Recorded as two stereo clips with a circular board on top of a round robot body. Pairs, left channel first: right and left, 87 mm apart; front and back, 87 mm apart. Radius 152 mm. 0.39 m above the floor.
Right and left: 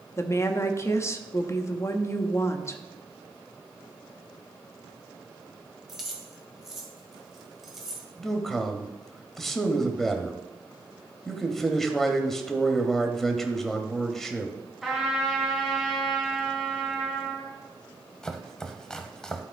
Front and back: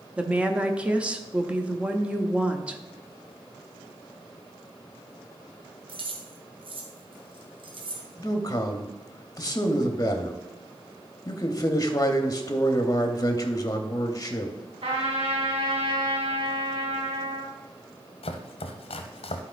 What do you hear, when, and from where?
0.2 s a woman speaking: 115° right, 1.0 m
5.9 s keys jangling: 175° left, 1.5 m
8.2 s a man speaking: 5° right, 1.0 m
14.8 s a trumpet: 175° left, 2.5 m
18.2 s chopping: 5° right, 0.7 m